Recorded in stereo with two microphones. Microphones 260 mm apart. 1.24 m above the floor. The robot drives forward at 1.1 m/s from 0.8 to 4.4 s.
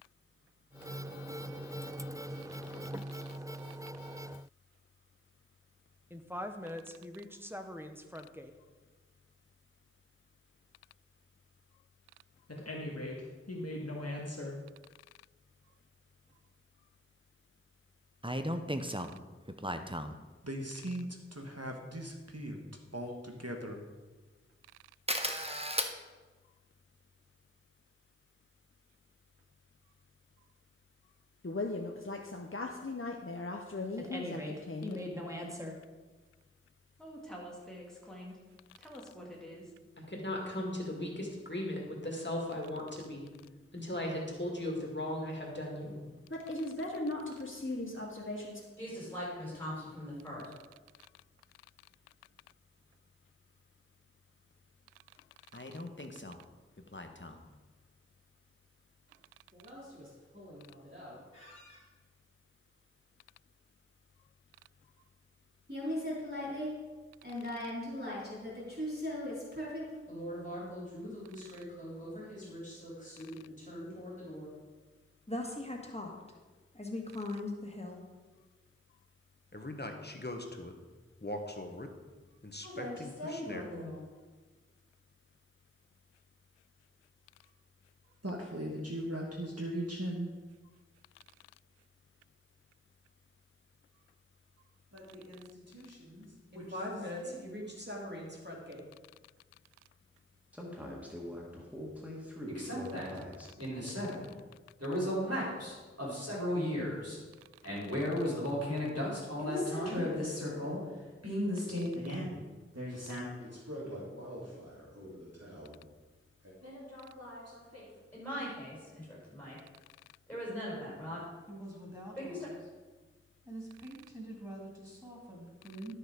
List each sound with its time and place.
6.1 s a woman speaking: 10° right (ahead or behind), 0.7 m
12.5 s a woman speaking: 75° left (ahead or behind), 1.3 m
18.2 s a man speaking: 20° right (ahead or behind), 0.6 m
20.4 s a man speaking: 70° right (ahead or behind), 1.3 m
25.1 s a camera shutter: 25° right (ahead or behind), 0.7 m
31.4 s a woman speaking: 55° left (ahead or behind), 0.7 m
34.0 s a woman speaking: 10° right (ahead or behind), 1.7 m
37.0 s a woman speaking: 5° left (ahead or behind), 2 m
40.0 s a woman speaking: 45° left (ahead or behind), 2.0 m
46.3 s a woman speaking: 50° left (ahead or behind), 1.7 m
48.8 s a woman speaking: 10° left (ahead or behind), 5 m
55.5 s a man speaking: 50° left (ahead or behind), 1.0 m
59.5 s a man speaking: 35° right (ahead or behind), 3 m
61.3 s a squeak: 55° right (ahead or behind), 3 m
65.7 s a woman speaking: 40° right (ahead or behind), 3.5 m
70.1 s a woman speaking: 30° left (ahead or behind), 3 m
75.3 s a woman speaking: 25° left (ahead or behind), 1.5 m
79.5 s a man speaking: 40° left (ahead or behind), 1.1 m
82.6 s a woman speaking: 60° right (ahead or behind), 4 m
88.2 s a woman speaking: 70° right (ahead or behind), 1.1 m
94.9 s a woman speaking: 75° right (ahead or behind), 3 m
96.5 s a woman speaking: 45° right (ahead or behind), 2 m
100.5 s a man speaking: 5° right (ahead or behind), 1.7 m
102.5 s a man speaking: 70° right (ahead or behind), 3.5 m
109.4 s a woman speaking: 80° right, 4 m
112.0 s a man speaking: 80° right, 2 m
113.4 s a man speaking: 75° right (ahead or behind), 3 m
116.6 s a woman speaking: 70° right (ahead or behind), 4 m
118.1 s a woman speaking: 5° left (ahead or behind), 5 m
121.5 s a woman speaking: 15° right (ahead or behind), 2 m